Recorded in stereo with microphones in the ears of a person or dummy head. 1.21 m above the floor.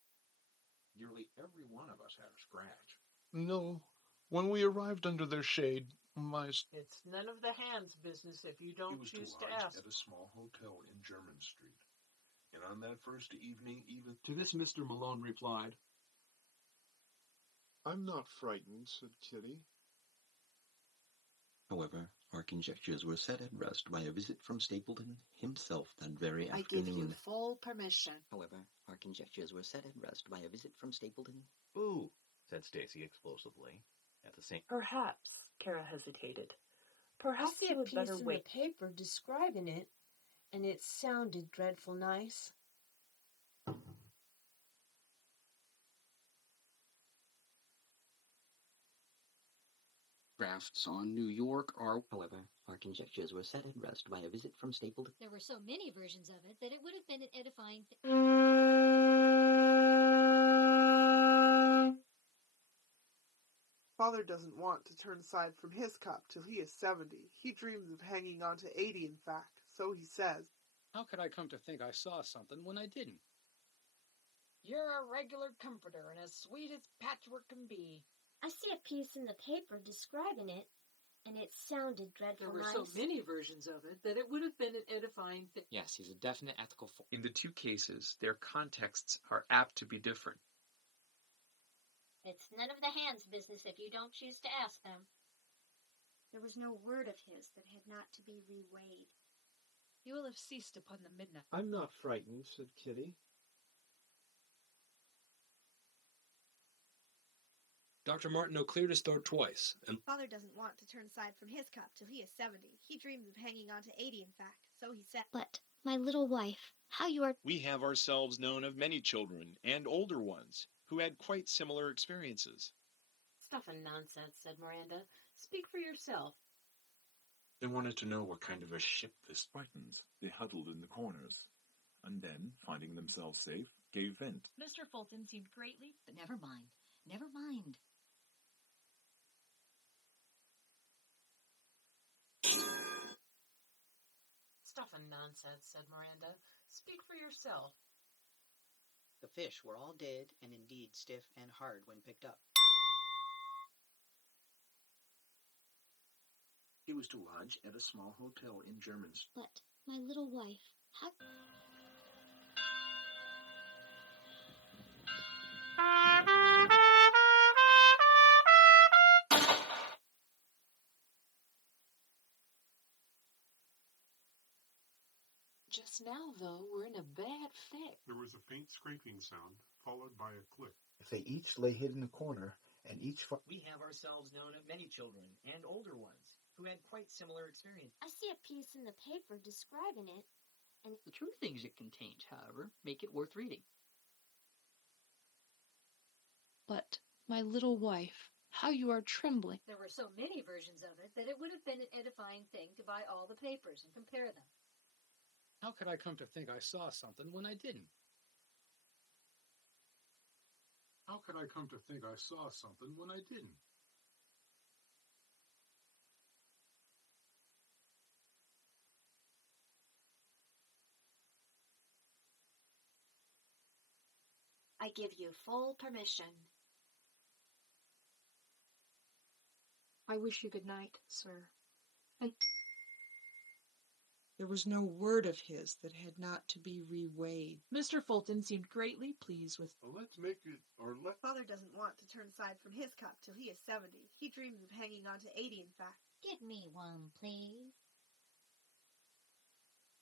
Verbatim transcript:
Nearly every one of us had a scratch. No. When we arrived under their shade, my... It's none of the hands business if you don't choose to ask. At a small hotel in German Street. And on that first evening, even... To this, Mister Malone replied, I'm not frightened, said Kitty. However, our conjectures were set at rest by a visit from Stapleton himself that very I afternoon. I give you full permission. However, our conjectures were set at rest by a visit from Stapleton. Boo, said Stacy explosively. At the same... Perhaps, Kara hesitated. Perhaps I see a piece in the paper describing it, and it sounded dreadful nice. Drafts on New York are... However, our conjectures were set at rest by a visit from Stapleton. There were so many versions of it that it would have been an edifying thing. Father doesn't want to turn aside from his cup till he is seventy. He dreams of hanging on to eighty, in fact. So he says. How could I come to think I saw something when I didn't? You're a regular comforter and as sweet as patchwork can be. I see a piece in the paper describing it, and it sounded dreadful nice. There were nice. so many versions of it that it would have been an edifying thing. Yes, he's a definite ethical fool. In the two cases, their contexts are apt to be different. It's none of the hands business if you don't choose to ask them. There was no word of his that had not to be reweighed. You will have ceased upon the midnight. I'm not frightened, said Kitty. Doctor Martineau cleared his throat twice, and... Father doesn't want to turn aside from his cup till he is seventy. He dreams of hanging on to eighty, in fact. So he said... But, my little wife, how you are... We have ourselves known of many children, and older ones, who had quite similar experiences. Stuff and nonsense, said Miranda. Speak for yourself. They wanted to know what kind of a ship this frightens. They huddled in the corners, and then, finding themselves safe, gave vent. Mister Fulton seemed greatly... But never mind. Never mind. Stuff and nonsense, said Miranda. Speak for yourself. The fish were all dead, and indeed stiff and hard when picked up. He was to lodge at a small hotel in German Street. But, my little wife, how... Just now, though, we're in a bad fix. There was a faint scraping sound, followed by a click. They each lay hid in a corner, and each... Fu- we have ourselves known of many children, and older ones, who had quite similar experience. I see a piece in the paper describing it, and... The true things it contains, however, make it worth reading. But, my little wife, how you are trembling. There were so many versions of it that it would have been an edifying thing to buy all the papers and compare them. How could I come to think I saw something when I didn't? How could I come to think I saw something when I didn't? I give you full permission. I wish you good night, sir. And... There was no word of his that had not to be reweighed. Mister Fulton seemed greatly pleased with... Well, let's make it, or let... Father doesn't want to turn aside from his cup till he is seventy. He dreams of hanging on to eighty, in fact. Give me one, please.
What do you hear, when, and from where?
0.9 s a man speaking: 25° right (ahead or behind), 1.9 m
3.3 s a man speaking: centre (ahead or behind), 0.6 m
6.7 s a woman speaking: 85° right, 2.5 m
8.9 s a man speaking: 75° right (ahead or behind), 2 m
14.2 s a man speaking: 15° right (ahead or behind), 1.1 m
17.9 s a man speaking: 25° right (ahead or behind), 1.1 m
21.7 s a man speaking: 55° right (ahead or behind), 0.8 m
26.5 s a woman speaking: 20° right (ahead or behind), 1.5 m
28.3 s a man speaking: 70° left (ahead or behind), 0.7 m
31.8 s a man speaking: 35° left (ahead or behind), 0.5 m
34.7 s a woman speaking: 10° right (ahead or behind), 1.5 m
37.4 s a woman speaking: 55° left (ahead or behind), 1.1 m
43.7 s a cupboard door: 20° right (ahead or behind), 0.7 m
50.4 s a man speaking: 25° left (ahead or behind), 0.6 m
52.1 s a man speaking: 30° right (ahead or behind), 0.7 m
55.2 s a woman speaking: 30° right (ahead or behind), 0.6 m
58.0 s a flute: 15° left (ahead or behind), 0.9 m
64.0 s a woman speaking: 15° right (ahead or behind), 0.6 m
70.9 s a man speaking: 40° left (ahead or behind), 0.6 m
74.6 s a woman speaking: 35° left (ahead or behind), 1.1 m
78.4 s a woman speaking: 60° right (ahead or behind), 1.1 m
82.4 s a woman speaking: 75° right (ahead or behind), 2.0 m
85.7 s a man speaking: 25° right (ahead or behind), 0.5 m
87.1 s a man speaking: 75° right (ahead or behind), 0.7 m
92.2 s a woman speaking: 55° right (ahead or behind), 1.9 m
96.3 s a woman speaking: 70° right (ahead or behind), 1.8 m
100.0 s a woman speaking: 5° left (ahead or behind), 1.3 m
101.5 s a man speaking: 80° right, 1.3 m
108.1 s a man speaking: 45° right (ahead or behind), 0.8 m
110.1 s a woman speaking: 55° right (ahead or behind), 1.1 m
115.3 s a woman speaking: 5° left (ahead or behind), 0.6 m
117.4 s a man speaking: 40° left (ahead or behind), 0.5 m
123.4 s a woman speaking: 45° right (ahead or behind), 1.0 m
127.6 s a man speaking: 40° right (ahead or behind), 1.5 m
129.5 s a man speaking: 15° right (ahead or behind), 0.9 m
134.6 s a woman speaking: 10° left (ahead or behind), 1.4 m
136.1 s a woman speaking: 5° left (ahead or behind), 1.5 m
142.4 s a chime: 40° right (ahead or behind), 0.6 m
144.7 s a woman speaking: 80° right, 2 m
149.2 s a man speaking: 5° right (ahead or behind), 1.1 m
152.6 s a clink: centre (ahead or behind), 0.7 m
156.9 s a man speaking: 70° right (ahead or behind), 1.9 m
159.3 s a woman speaking: 30° right (ahead or behind), 1.2 m
161.2 s a bell: 5° right (ahead or behind), 1.3 m
165.8 s a trumpet: 60° right (ahead or behind), 0.6 m
169.3 s a gunshot: 70° right (ahead or behind), 2.0 m
175.7 s a woman speaking: 25° left (ahead or behind), 1.1 m
178.1 s a man speaking: 80° right, 2.5 m
181.0 s a man speaking: 15° right (ahead or behind), 0.7 m
183.5 s a man speaking: 65° right (ahead or behind), 1.6 m
188.0 s a woman speaking: 70° left (ahead or behind), 1.1 m
191.1 s a man speaking: centre (ahead or behind), 0.9 m
196.7 s a woman speaking: 50° left (ahead or behind), 0.6 m
199.7 s a woman speaking: 70° right (ahead or behind), 2 m
205.6 s a man speaking: 40° right (ahead or behind), 0.8 m
211.1 s a man speaking: 75° right (ahead or behind), 2.5 m
224.8 s a woman speaking: 60° right (ahead or behind), 1.5 m
230.1 s a woman speaking: 75° right (ahead or behind), 1.7 m
232.4 s a chime: 80° right, 2 m
234.4 s a woman speaking: 30° right (ahead or behind), 0.7 m
237.7 s a woman speaking: 70° right (ahead or behind), 0.6 m
239.8 s a man speaking: 55° right (ahead or behind), 1.6 m
241.2 s a woman speaking: 80° right, 1.6 m
246.2 s a woman speaking: 50° right (ahead or behind), 0.7 m